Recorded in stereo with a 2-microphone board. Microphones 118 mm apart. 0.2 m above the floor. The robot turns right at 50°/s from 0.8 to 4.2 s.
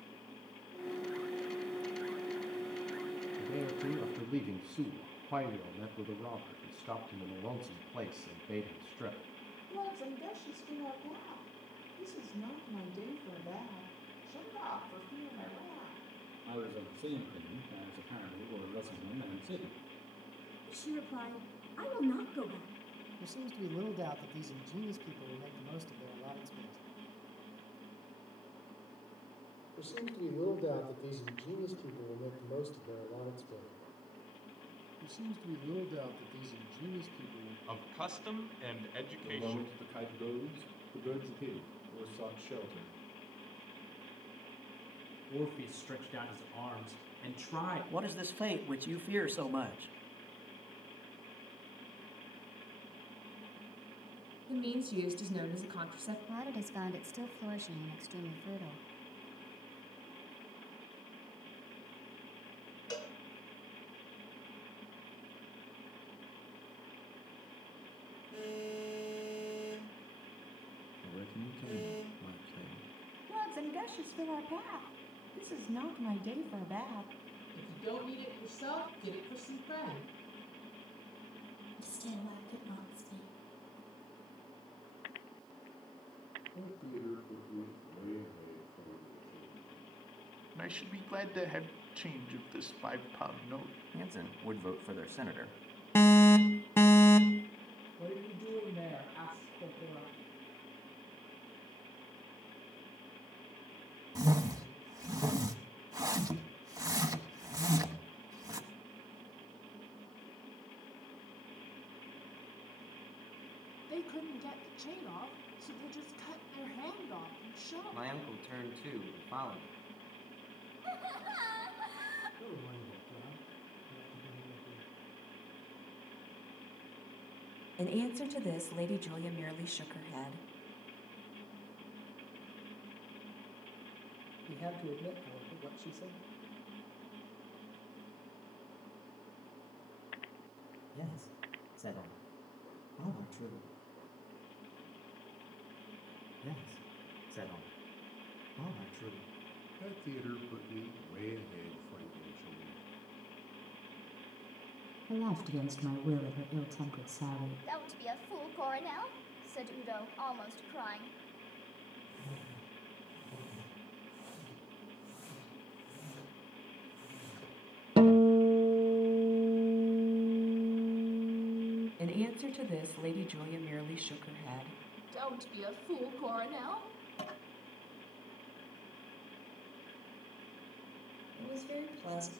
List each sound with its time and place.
3.4 s a man speaking: 150° left, 1.6 m; by 9.2 s 170° right, 1.6 m
9.7 s a woman speaking: 25° left (ahead or behind), 6 m
16.5 s a man speaking: 55° right (ahead or behind), 3.5 m
20.7 s a woman speaking: 25° left (ahead or behind), 3.5 m
23.2 s a man speaking: 35° right (ahead or behind), 1.6 m
29.8 s a man speaking: 80° left, 7.5 m
35.0 s a man speaking: 40° right (ahead or behind), 2 m
37.7 s a man speaking: 10° right (ahead or behind), 1.5 m
39.2 s a man speaking: 10° right (ahead or behind), 5.5 m
45.3 s a man speaking: 25° left (ahead or behind), 3 m
47.9 s a man speaking: 15° right (ahead or behind), 1.1 m
54.5 s a woman speaking: 50° right (ahead or behind), 2 m
56.3 s a woman speaking: 25° right (ahead or behind), 1.0 m
62.9 s a cowbell: 35° left (ahead or behind), 2 m
68.3 s a phone buzzing: 5° right (ahead or behind), 4.5 m
71.0 s a man speaking: 45° left (ahead or behind), 1.9 m
73.3 s a woman speaking: 15° right (ahead or behind), 1.5 m
77.5 s a woman speaking: 50° left (ahead or behind), 3 m
81.8 s a woman speaking: 50° left (ahead or behind), 8 m
86.5 s a man speaking: 50° left (ahead or behind), 5.5 m
90.5 s a man speaking: 10° right (ahead or behind), 1.2 m
93.9 s a man speaking: 25° right (ahead or behind), 1.2 m
96.0 s an alarm: 20° left (ahead or behind), 0.8 m
98.0 s a woman speaking: 15° left (ahead or behind), 4 m
104.2 s a whoosh: 35° right (ahead or behind), 1.2 m
113.9 s a woman speaking: 35° left (ahead or behind), 2.5 m
117.9 s a man speaking: 10° right (ahead or behind), 1.8 m
120.8 s laughter: 40° right (ahead or behind), 2 m
122.4 s a man speaking: 40° left (ahead or behind), 2.0 m
127.8 s a woman speaking: 20° left (ahead or behind), 1.4 m
134.5 s a man speaking: 20° left (ahead or behind), 5 m
140.9 s a man speaking: 60° left (ahead or behind), 3 m
146.4 s a man speaking: 15° left (ahead or behind), 3.5 m
149.8 s a man speaking: 20° left (ahead or behind), 2 m
155.1 s a woman speaking: 30° right (ahead or behind), 1.6 m
157.7 s a woman speaking: 25° left (ahead or behind), 1.2 m
162.1 s a whoosh: 20° left (ahead or behind), 7 m
168.0 s a guitar: 55° right (ahead or behind), 1.3 m
172.0 s a woman speaking: 15° right (ahead or behind), 1.5 m
175.1 s a woman speaking: 35° right (ahead or behind), 1.9 m
177.2 s tapping: 70° left (ahead or behind), 6 m
181.4 s a woman speaking: 70° right (ahead or behind), 4 m